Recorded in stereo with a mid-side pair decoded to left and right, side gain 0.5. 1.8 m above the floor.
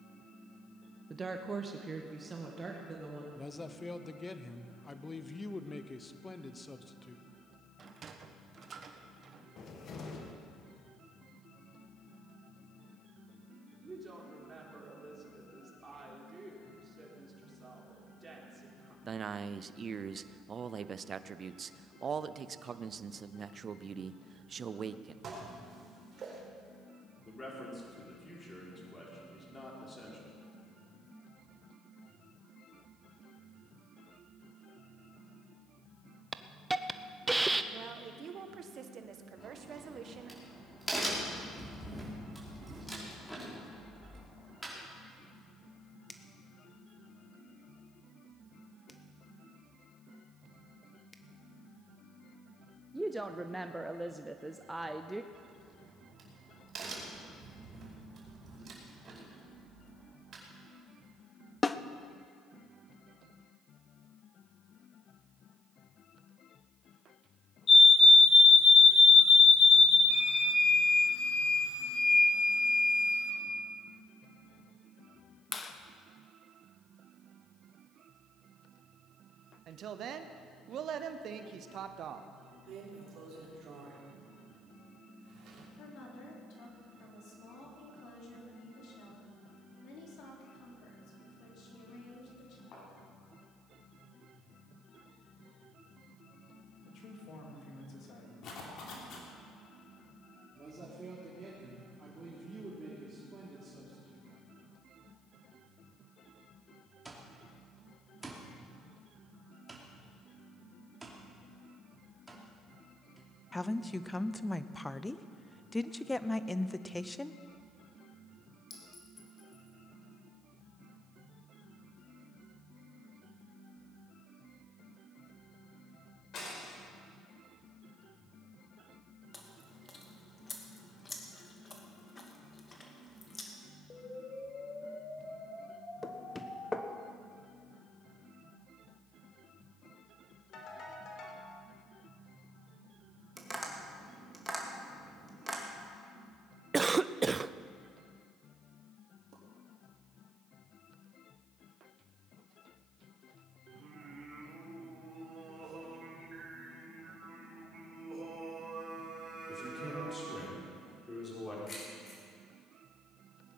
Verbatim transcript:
The dark horse appeared to be somewhat darker than the one. But as I failed to get him, I believe you would make a splendid substitute. You don't remember Elizabeth's I do, said Mister Salvo, dancing. Thine eyes, ears, all thy best attributes, all that takes cognizance of natural beauty, shall awaken. The reference to the future in this question is not essential. Well, if you won't persist in this perverse resolution... You don't remember Elizabeth as I do. Until then, we'll let him think he's topped off. Big and closing the drawing. Her mother took from a small enclosure beneath the shelf many soft comforts with which she arranged the child. The true form of human society. As I failed to get him, I believe you would make a splendid substitute. Haven't you come to my party? Didn't you get my invitation? If you cannot swim, there is a light.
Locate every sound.
1.1 s a woman speaking: 30° right, 0.9 m
3.4 s a man speaking: 25° left, 1.1 m
7.8 s a sliding door: 45° right, 1.3 m
9.6 s a cupboard door: 55° left, 1.9 m
13.8 s a woman speaking: 25° right, 4 m
19.0 s a man speaking: 40° right, 0.7 m
25.2 s dishes clattering: 45° right, 4 m
27.2 s a man speaking: 25° left, 5 m
36.3 s a hiss: 15° right, 0.8 m
37.7 s a woman speaking: 55° right, 1.4 m
39.4 s a crack: straight ahead, 5 m
46.1 s a finger snap: 10° left, 1.2 m
52.9 s a woman speaking: 10° right, 0.7 m
55.3 s a crack: 45° right, 5 m
61.6 s a snare drum: 25° left, 0.6 m
67.7 s a fire alarm: 40° left, 3.5 m
70.1 s a flute: 60° left, 3.5 m
75.5 s a clap: 35° left, 1.2 m
79.7 s a woman speaking: 60° right, 0.9 m
82.7 s a drawer: 65° right, 3 m
85.8 s a woman speaking: 65° left, 4 m
92.7 s a thud: 60° left, 7 m
96.8 s a man speaking: 60° left, 3.5 m
98.4 s a zipper: 65° left, 3 m
100.5 s a man speaking: 35° right, 3.5 m
107.0 s an alarm clock: 15° right, 3 m
113.5 s a woman speaking: 15° left, 0.7 m
118.7 s a clink: 45° left, 2.5 m
126.3 s breaking glass: 55° left, 5 m
129.3 s chewing: 25° left, 2.5 m
133.9 s an explosion: 30° left, 1.9 m
136.0 s knocking: 15° left, 1.2 m
140.5 s a ringtone: 60° left, 3.5 m
143.4 s tapping: 5° right, 2.5 m
146.7 s a cough: 25° right, 0.5 m
149.3 s a pop: 55° right, 4 m
153.7 s singing: 50° right, 3.5 m
159.5 s a man speaking: 25° left, 5 m
161.7 s keys jangling: 40° left, 5.5 m